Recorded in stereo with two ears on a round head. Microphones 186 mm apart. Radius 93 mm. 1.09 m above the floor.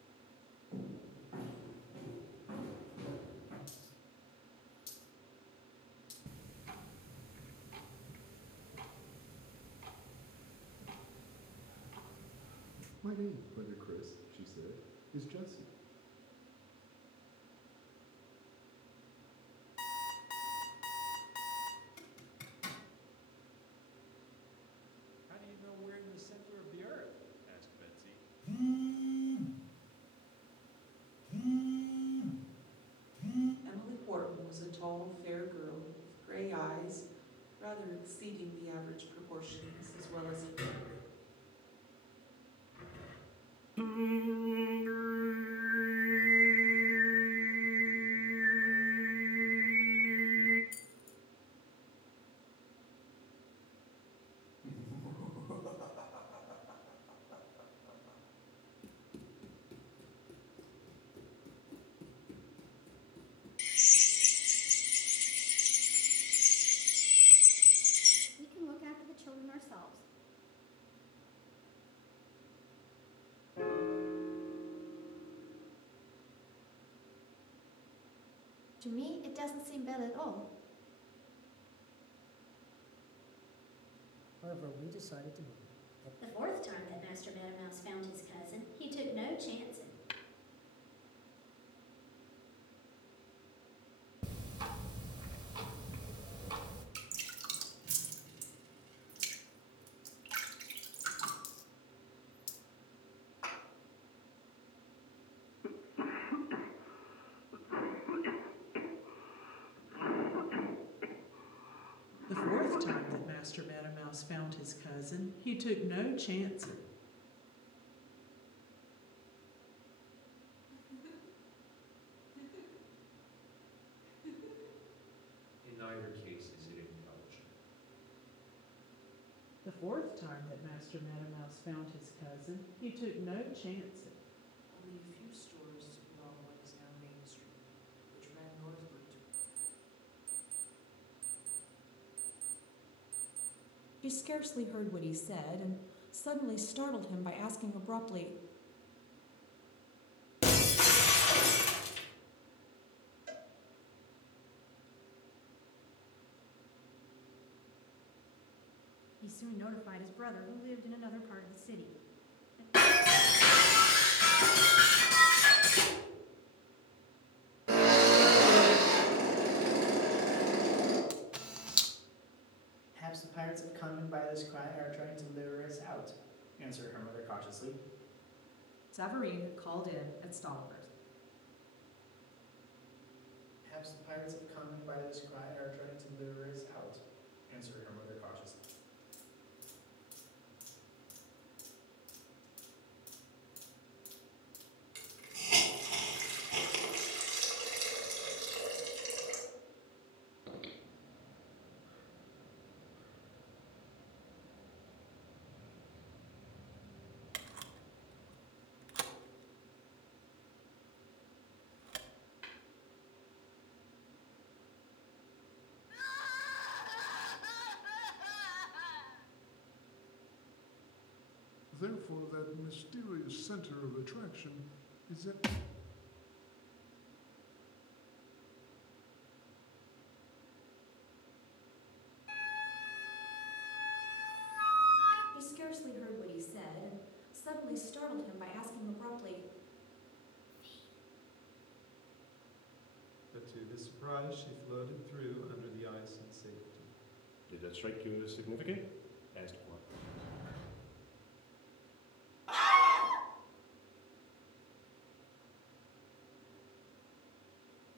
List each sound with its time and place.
0.7 s footsteps: 25° right (ahead or behind), 3 m; by 3.6 s 30° right (ahead or behind), 4.5 m
3.7 s a dropped coin: 45° left (ahead or behind), 3 m
6.3 s ticking: 45° right (ahead or behind), 0.8 m
13.0 s a man speaking: 65° right (ahead or behind), 0.6 m
19.8 s an alarm clock: 55° left (ahead or behind), 1.6 m
22.0 s a zipper: 40° left (ahead or behind), 1.6 m
25.3 s a man speaking: 45° right (ahead or behind), 0.9 m
28.4 s a phone buzzing: 55° left (ahead or behind), 3 m
33.6 s a woman speaking: 25° right (ahead or behind), 3 m
39.5 s a cupboard door: 65° left (ahead or behind), 3 m
43.8 s singing: 10° right (ahead or behind), 0.6 m
50.7 s keys jangling: 45° left (ahead or behind), 0.5 m
54.6 s laughter: 15° left (ahead or behind), 1.9 m
58.8 s running footsteps: 5° right (ahead or behind), 1.2 m; by 63.5 s 25° left (ahead or behind), 4 m
63.6 s a drill: 55° left (ahead or behind), 0.5 m
68.4 s a woman speaking: centre (ahead or behind), 0.6 m
73.6 s a piano: 35° left (ahead or behind), 0.6 m
78.8 s a woman speaking: centre (ahead or behind), 1.4 m
84.4 s a man speaking: 15° right (ahead or behind), 0.5 m
86.2 s a woman speaking: 35° left (ahead or behind), 3 m
90.1 s tapping: 25° left (ahead or behind), 0.6 m
94.2 s ticking: 20° right (ahead or behind), 0.9 m
97.0 s dripping: 75° right (ahead or behind), 1.2 m
101.4 s a dropped coin: 60° left (ahead or behind), 0.7 m
103.4 s a clap: 15° left (ahead or behind), 3.5 m
105.6 s a cough: 65° left (ahead or behind), 0.7 m
112.3 s a woman speaking: 50° left (ahead or behind), 1.0 m
116.6 s tapping: 60° left (ahead or behind), 2.5 m
120.7 s a giggle: 55° left (ahead or behind), 4 m
125.6 s a man speaking: 25° right (ahead or behind), 4 m
129.7 s a woman speaking: 20° left (ahead or behind), 0.8 m
134.7 s a woman speaking: centre (ahead or behind), 3 m
139.3 s an alarm clock: 45° right (ahead or behind), 0.7 m
144.0 s a woman speaking: 30° left (ahead or behind), 0.7 m
150.4 s breaking glass: 35° left (ahead or behind), 1.4 m
153.3 s a cowbell: 40° right (ahead or behind), 0.7 m
159.2 s a woman speaking: 60° left (ahead or behind), 1.1 m
162.7 s breaking glass: 45° left (ahead or behind), 2.5 m
167.7 s a drill: 75° right (ahead or behind), 3 m
171.1 s a camera shutter: 5° right (ahead or behind), 0.7 m
172.9 s a man speaking: centre (ahead or behind), 3.5 m
178.9 s a woman speaking: 80° left, 1.4 m
183.6 s a man speaking: 30° right (ahead or behind), 3.5 m
188.6 s dripping: 5° left (ahead or behind), 2.5 m
194.9 s a hiss: 60° right (ahead or behind), 2 m
200.5 s breathing: 75° right (ahead or behind), 3 m
207.3 s a camera shutter: 60° right (ahead or behind), 0.6 m
212.4 s tapping: 10° right (ahead or behind), 3 m
215.9 s crying: 70° left (ahead or behind), 0.7 m
221.7 s a man speaking: 70° left (ahead or behind), 0.8 m
225.4 s a thud: centre (ahead or behind), 0.6 m
232.3 s a flute: 50° left (ahead or behind), 1.5 m
235.3 s a woman speaking: 70° left (ahead or behind), 2 m
240.5 s whispering: 85° left, 1.5 m
243.3 s a man speaking: 70° right (ahead or behind), 1.4 m
247.5 s a man speaking: 25° left (ahead or behind), 0.9 m
249.9 s a sliding door: 35° right (ahead or behind), 4.5 m
252.5 s a scream: centre (ahead or behind), 1.2 m